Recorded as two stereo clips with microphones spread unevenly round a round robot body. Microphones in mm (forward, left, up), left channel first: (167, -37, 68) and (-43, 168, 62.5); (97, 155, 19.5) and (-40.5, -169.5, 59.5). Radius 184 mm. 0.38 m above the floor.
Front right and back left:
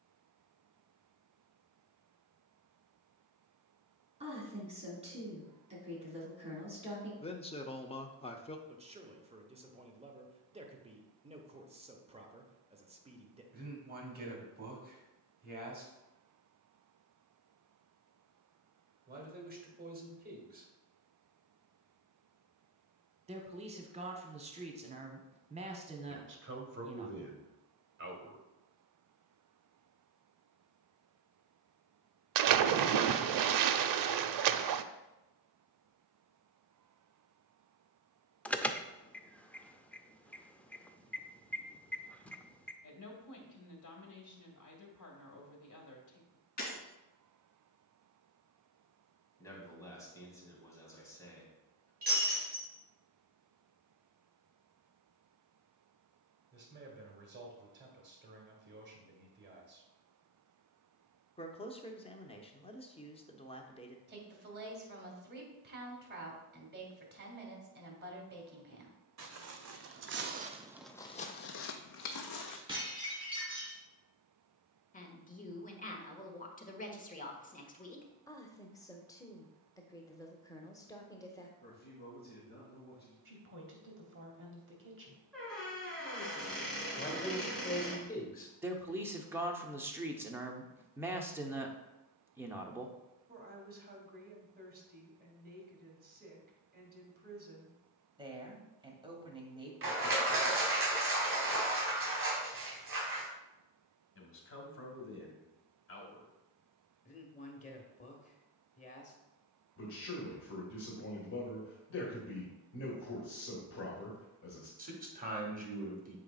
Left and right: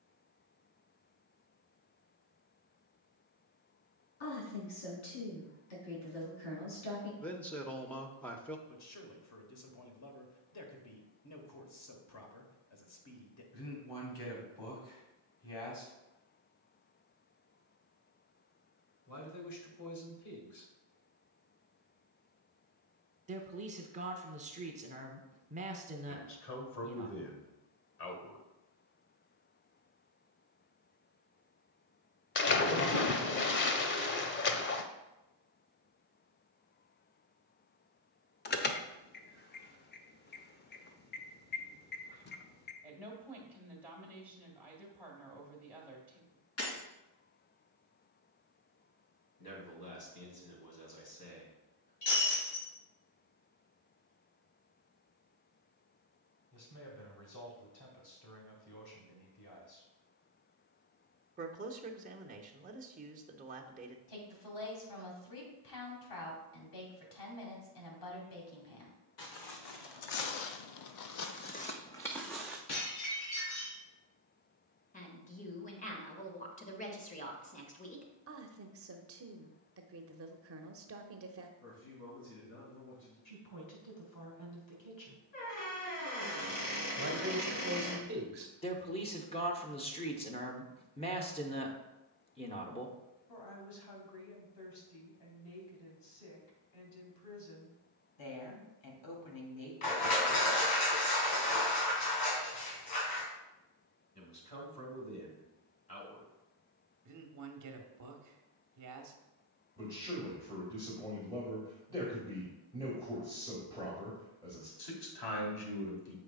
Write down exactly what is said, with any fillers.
I think so too, agreed the Little Colonel, stalking. Then said Alma, I felt. But surely, for a disappointed lover, there could be no course so proper as a speedy de- Couldn't one get a book? He asked. Why do they wish to poison pigs? Their police have gone from the streets and are massed in the... It's come from you know. within, outward. At no point can the domination of either partner over the other take... Nevertheless, the incident was as I say. This may have been a result of the tempest stirring up the ocean beneath the ice. For a closer examination, let us use the dilapidated... Take the fillets from a three-pound trout and bake for ten minutes in a buttered baking pan. And you and Anna will walk to the registry office next week? I think so too, agreed the Little Colonel, stalking to fat. For a few moments he did not know what to do. She pointed to the far end of the kitchen. Why do they wish to poison pigs? Their police have gone from the streets and are massed in the... inaudible. For I was hungry and thirsty and naked and sick and in prison. There, and opening me... It was come from within, outward. Didn't one get a book? He asked. But surely, for a disappointed lover, there could be no course so proper as a... Six times you would have...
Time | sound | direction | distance
4.2 | a woman speaking | 65° left | 3.5 m
7.2 | a man speaking | straight ahead | 0.8 m
8.7 | a man speaking | 70° left | 1.4 m
13.5 | a man speaking | 80° left | 3 m
19.1 | a man speaking | 85° left | 2.5 m
23.3 | a man speaking | straight behind | 0.9 m
26.1 | a man speaking | 100° left | 1.8 m
32.4 | a splash | 125° left | 0.5 m
38.5 | an alarm | 40° left | 0.6 m
42.8 | a woman speaking | 25° right | 1.8 m
46.6 | breaking glass | 15° left | 3 m
49.4 | a man speaking | 35° left | 3.5 m
52.0 | breaking glass | 75° left | 3.5 m
56.5 | a man speaking | 90° left | 1.7 m
61.4 | a man speaking | 70° right | 0.8 m
64.1 | a woman speaking | 85° left | 2.5 m
69.2 | footsteps | 105° left | 1.3 m
72.7 | dishes clattering | 60° left | 3.5 m
74.9 | a woman speaking | 10° left | 1.5 m
78.3 | a woman speaking | 115° right | 0.9 m
81.6 | a man speaking | 15° left | 3 m
83.2 | a woman speaking | 95° left | 2.5 m
85.3 | a squeak | 45° left | 3.5 m
87.0 | a man speaking | 70° right | 1.6 m
88.6 | a man speaking | 70° left | 1.0 m
93.3 | a woman speaking | 80° left | 2.5 m
98.2 | a woman speaking | 65° left | 2 m
99.8 | crushing | 95° left | 3 m
104.2 | a man speaking | 5° right | 2.5 m
107.0 | a man speaking | 100° right | 1.1 m
109.8 | a man speaking | 10° right | 2.5 m
114.8 | a man speaking | 75° left | 2.5 m